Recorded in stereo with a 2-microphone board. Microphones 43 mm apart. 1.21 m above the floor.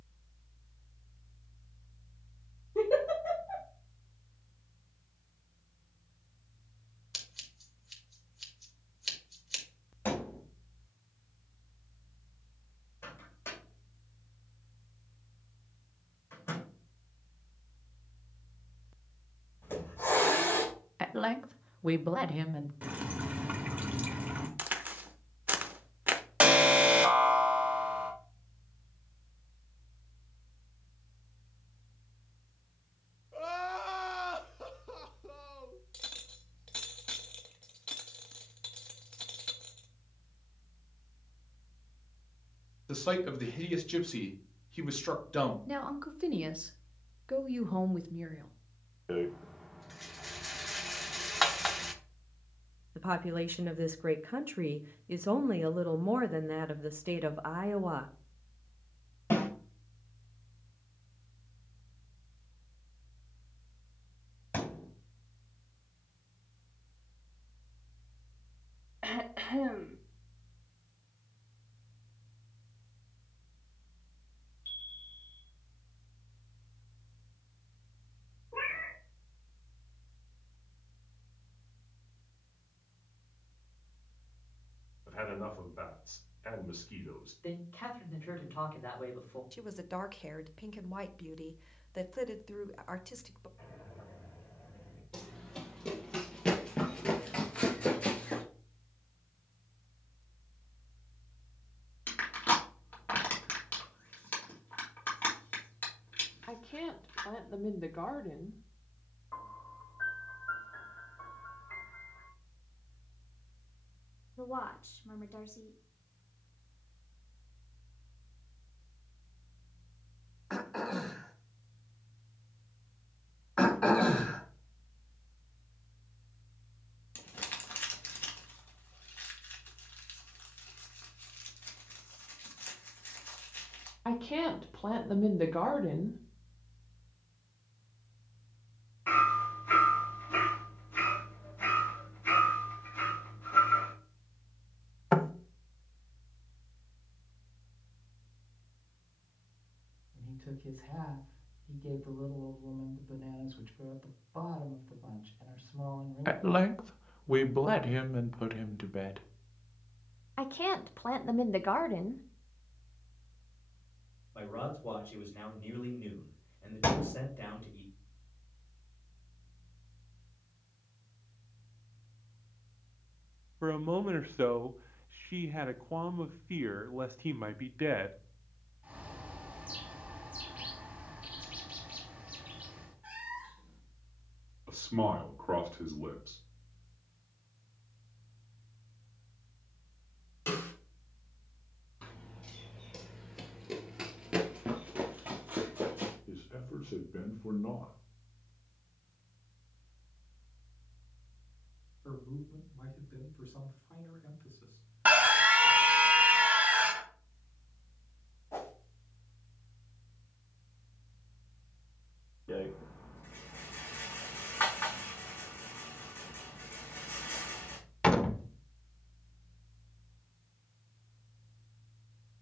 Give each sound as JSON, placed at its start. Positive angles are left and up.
{"t": 2.8, "sound": "a giggle", "side_deg": 80, "distance_m": 5.0}
{"t": 7.1, "sound": "scissors", "side_deg": -5, "distance_m": 2.0}
{"t": 10.1, "sound": "a thud", "side_deg": 55, "distance_m": 3.0}
{"t": 13.0, "sound": "a microwave", "side_deg": 80, "distance_m": 4.0}
{"t": 19.6, "sound": "a hiss", "side_deg": 60, "distance_m": 4.5}
{"t": 21.0, "sound": "a woman speaking", "side_deg": -25, "distance_m": 0.7}
{"t": 22.8, "sound": "dripping", "side_deg": -40, "distance_m": 1.0}
{"t": 24.6, "sound": "a crack", "side_deg": -45, "distance_m": 0.8}
{"t": 26.4, "sound": "an alarm", "side_deg": -30, "distance_m": 1.3}
{"t": 33.3, "sound": "crying", "side_deg": 10, "distance_m": 0.7}
{"t": 35.9, "sound": "a clink", "side_deg": 25, "distance_m": 0.9}
{"t": 42.9, "sound": "a man speaking", "side_deg": 15, "distance_m": 1.4}
{"t": 45.7, "sound": "a woman speaking", "side_deg": -30, "distance_m": 0.8}
{"t": 49.1, "sound": "a rattle", "side_deg": -5, "distance_m": 0.9}
{"t": 53.0, "sound": "a woman speaking", "side_deg": -55, "distance_m": 0.5}
{"t": 59.3, "sound": "a snare drum", "side_deg": 65, "distance_m": 5.5}
{"t": 64.5, "sound": "a thud", "side_deg": 50, "distance_m": 1.5}
{"t": 69.0, "sound": "throat clearing", "side_deg": -40, "distance_m": 0.8}
{"t": 74.7, "sound": "a chime", "side_deg": 80, "distance_m": 4.5}
{"t": 78.5, "sound": "a cat meowing", "side_deg": 75, "distance_m": 2.5}
{"t": 85.1, "sound": "a man speaking", "side_deg": 45, "distance_m": 3.0}
{"t": 87.4, "sound": "a man speaking", "side_deg": 60, "distance_m": 3.5}
{"t": 89.5, "sound": "a woman speaking", "side_deg": 10, "distance_m": 0.7}
{"t": 93.6, "sound": "breathing", "side_deg": 85, "distance_m": 5.5}
{"t": 95.1, "sound": "running footsteps", "side_deg": 10, "distance_m": 2.5}
{"t": 102.1, "sound": "crushing", "side_deg": 55, "distance_m": 3.0}
{"t": 106.5, "sound": "a woman speaking", "side_deg": 30, "distance_m": 0.6}
{"t": 109.3, "sound": "a piano", "side_deg": 75, "distance_m": 3.5}
{"t": 114.4, "sound": "a woman speaking", "side_deg": 70, "distance_m": 1.4}
{"t": 120.5, "sound": "throat clearing", "side_deg": 5, "distance_m": 0.9}
{"t": 123.6, "sound": "throat clearing", "side_deg": 25, "distance_m": 1.5}
{"t": 127.2, "sound": "crumpling", "side_deg": 55, "distance_m": 1.4}
{"t": 134.1, "sound": "a woman speaking", "side_deg": 5, "distance_m": 0.9}
{"t": 139.1, "sound": "hammering", "side_deg": 55, "distance_m": 3.0}
{"t": 145.1, "sound": "knocking", "side_deg": 15, "distance_m": 0.6}
{"t": 150.1, "sound": "a woman speaking", "side_deg": -45, "distance_m": 3.0}
{"t": 156.2, "sound": "a woman speaking", "side_deg": 15, "distance_m": 0.8}
{"t": 160.4, "sound": "a woman speaking", "side_deg": 50, "distance_m": 0.6}
{"t": 164.3, "sound": "a man speaking", "side_deg": 60, "distance_m": 4.5}
{"t": 166.8, "sound": "a thud", "side_deg": 60, "distance_m": 4.0}
{"t": 173.6, "sound": "a man speaking", "side_deg": -55, "distance_m": 0.5}
{"t": 178.8, "sound": "a bird", "side_deg": -40, "distance_m": 3.0}
{"t": 183.0, "sound": "a cat meowing", "side_deg": -40, "distance_m": 2.5}
{"t": 184.7, "sound": "a man speaking", "side_deg": -75, "distance_m": 1.9}
{"t": 190.5, "sound": "a snare drum", "side_deg": 85, "distance_m": 4.5}
{"t": 192.0, "sound": "running footsteps", "side_deg": 35, "distance_m": 1.6}
{"t": 196.3, "sound": "a man speaking", "side_deg": 75, "distance_m": 1.1}
{"t": 202.0, "sound": "a man speaking", "side_deg": 55, "distance_m": 4.5}
{"t": 205.1, "sound": "a scream", "side_deg": -35, "distance_m": 1.1}
{"t": 208.5, "sound": "a whoosh", "side_deg": 80, "distance_m": 1.0}
{"t": 212.5, "sound": "a rattle", "side_deg": 60, "distance_m": 3.5}
{"t": 218.0, "sound": "a door slam", "side_deg": 25, "distance_m": 0.7}